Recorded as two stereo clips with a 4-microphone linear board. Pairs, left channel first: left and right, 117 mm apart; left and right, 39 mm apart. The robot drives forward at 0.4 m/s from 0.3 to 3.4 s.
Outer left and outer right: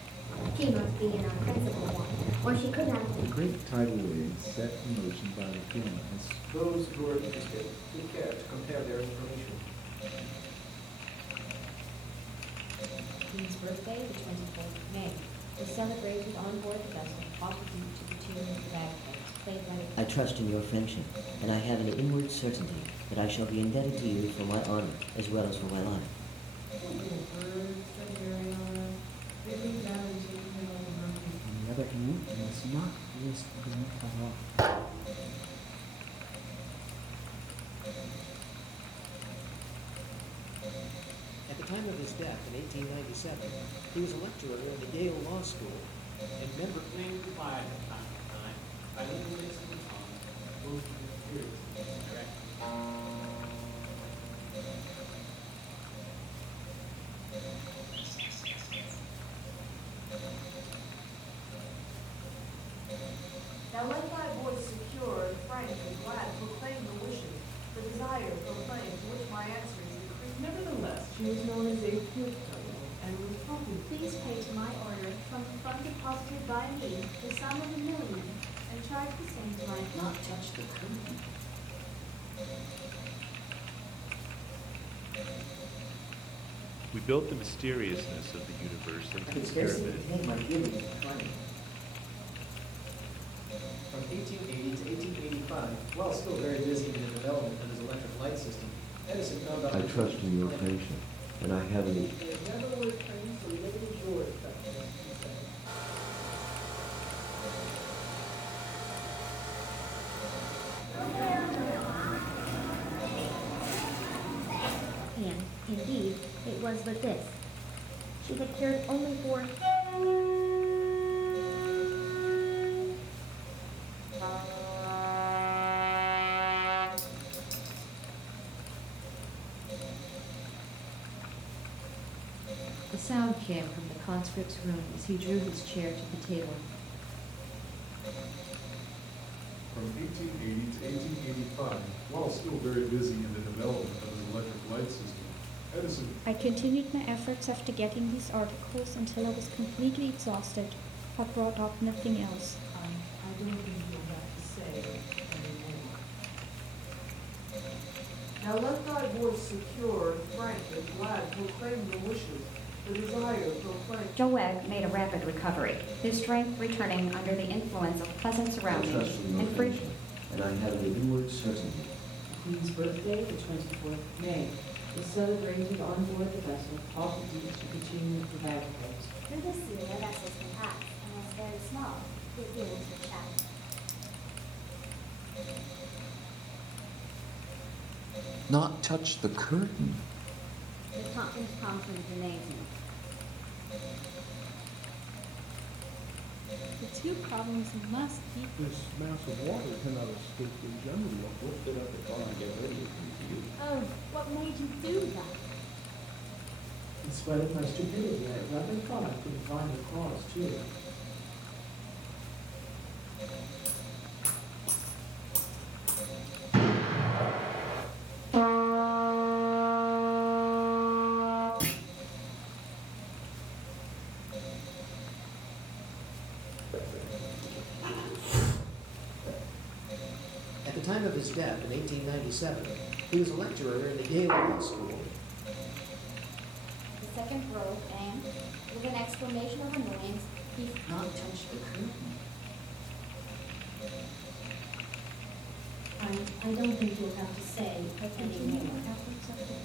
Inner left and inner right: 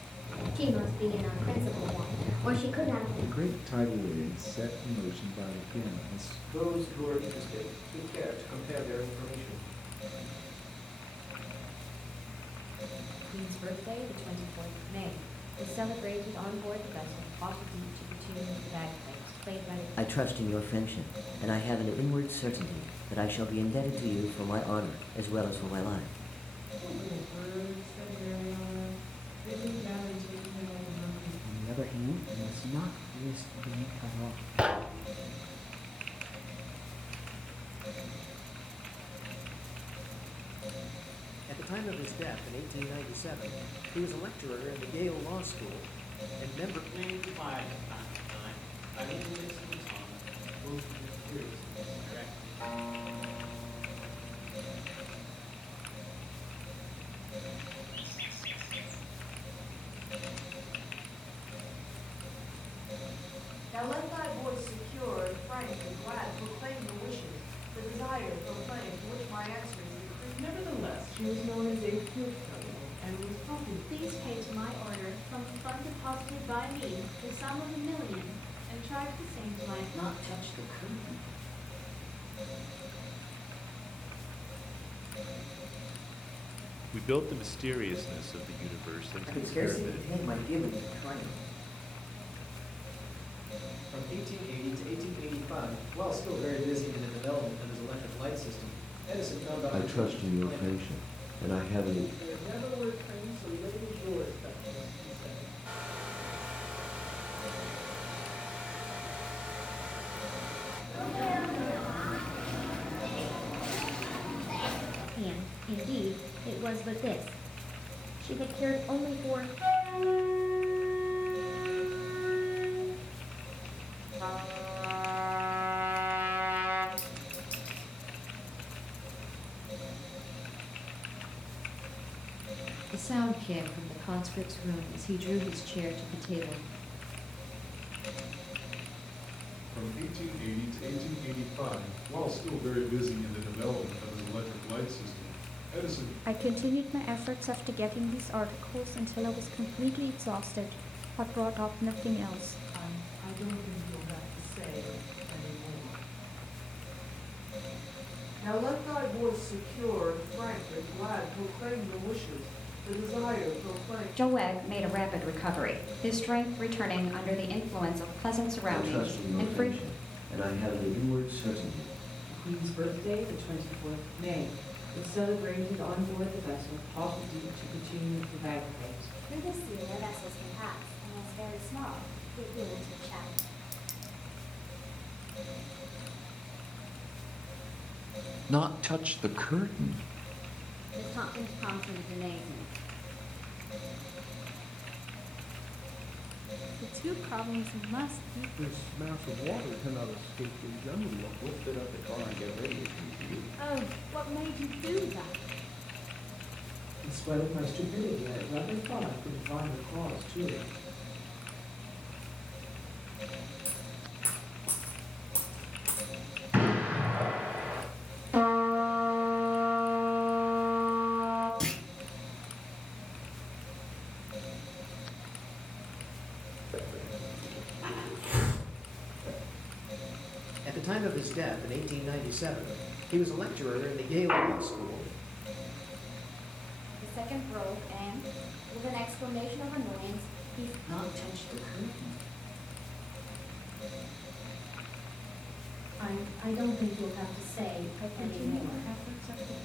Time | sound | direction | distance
0.6 | a woman speaking | 15° right (ahead or behind) | 3.5 m
3.2 | a man speaking | 15° right (ahead or behind) | 0.6 m
6.5 | a man speaking | 5° left (ahead or behind) | 3 m
13.2 | a woman speaking | 55° right (ahead or behind) | 1.6 m
20.0 | a man speaking | 65° left (ahead or behind) | 0.9 m
26.8 | a woman speaking | 10° left (ahead or behind) | 5.5 m
31.4 | a man speaking | 40° right (ahead or behind) | 0.7 m
34.6 | knocking | 30° right (ahead or behind) | 0.6 m
41.5 | a man speaking | 65° left (ahead or behind) | 0.8 m
46.9 | a man speaking | 20° right (ahead or behind) | 4 m
52.6 | a guitar | 70° left (ahead or behind) | 2.5 m
57.9 | a bird | 65° left (ahead or behind) | 2 m
63.7 | a woman speaking | 20° left (ahead or behind) | 4.5 m
70.4 | a woman speaking | 25° right (ahead or behind) | 1.6 m
73.9 | a woman speaking | 30° right (ahead or behind) | 3 m
79.9 | a woman speaking | 45° left (ahead or behind) | 2.5 m
86.9 | a man speaking | 10° right (ahead or behind) | 0.5 m
89.3 | a man speaking | 55° left (ahead or behind) | 2.5 m
93.9 | a man speaking | centre (ahead or behind) | 3 m
99.7 | a man speaking | 10° right (ahead or behind) | 0.6 m
102.2 | a woman speaking | 15° right (ahead or behind) | 4 m
105.7 | a hair dryer | 40° right (ahead or behind) | 2 m
110.9 | a sneeze | 20° left (ahead or behind) | 2 m
115.2 | a woman speaking | 15° right (ahead or behind) | 0.7 m
119.6 | a flute | 75° right (ahead or behind) | 2.5 m
124.2 | a trumpet | 55° right (ahead or behind) | 1.0 m
127.0 | a clink | 45° left (ahead or behind) | 2 m
132.9 | a woman speaking | 5° right (ahead or behind) | 0.9 m
139.8 | a man speaking | 25° left (ahead or behind) | 3 m
146.2 | a woman speaking | 80° right | 0.6 m
152.7 | a woman speaking | 65° left (ahead or behind) | 2 m
158.4 | a woman speaking | centre (ahead or behind) | 3.5 m
164.2 | a woman speaking | 15° left (ahead or behind) | 1.6 m
168.7 | a man speaking | 45° right (ahead or behind) | 2.5 m
172.3 | a woman speaking | 40° right (ahead or behind) | 4 m
179.3 | a woman speaking | 5° right (ahead or behind) | 3 m
183.4 | a clink | 5° right (ahead or behind) | 0.6 m
188.5 | a woman speaking | 35° right (ahead or behind) | 0.6 m
191.0 | a woman speaking | 30° right (ahead or behind) | 0.9 m
196.8 | a woman speaking | 65° right (ahead or behind) | 0.7 m
198.6 | a man speaking | 75° right (ahead or behind) | 0.7 m
201.4 | a man speaking | 70° left (ahead or behind) | 1.2 m
203.6 | a woman speaking | 40° left (ahead or behind) | 0.7 m
207.0 | a woman speaking | 30° right (ahead or behind) | 3 m
213.7 | a dropped coin | 65° left (ahead or behind) | 3 m
216.5 | an explosion | 60° right (ahead or behind) | 4 m
218.3 | a trumpet | 60° right (ahead or behind) | 1.6 m
221.6 | a clunk | 15° left (ahead or behind) | 0.8 m
226.7 | a hiss | 50° right (ahead or behind) | 2 m
230.7 | a man speaking | 40° right (ahead or behind) | 1.6 m
234.3 | a clunk | 30° right (ahead or behind) | 0.6 m
237.0 | a woman speaking | 50° right (ahead or behind) | 1.8 m
240.9 | a woman speaking | centre (ahead or behind) | 3.5 m
246.0 | a woman speaking | 85° right | 3 m
248.0 | a woman speaking | 75° right (ahead or behind) | 2 m